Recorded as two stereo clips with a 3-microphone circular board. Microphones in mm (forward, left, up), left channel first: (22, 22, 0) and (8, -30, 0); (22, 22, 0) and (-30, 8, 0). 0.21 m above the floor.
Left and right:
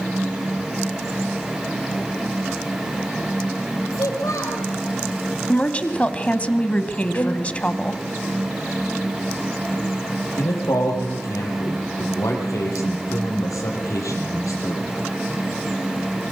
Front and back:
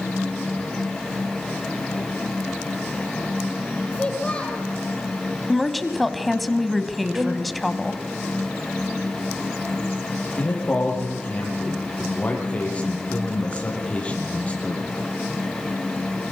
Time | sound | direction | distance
3.9 | a child speaking | 85° left | 5 m
5.5 | a woman speaking | 105° left | 1.3 m
7.1 | a violin | 120° left | 3 m
10.4 | a man speaking | 80° left | 7 m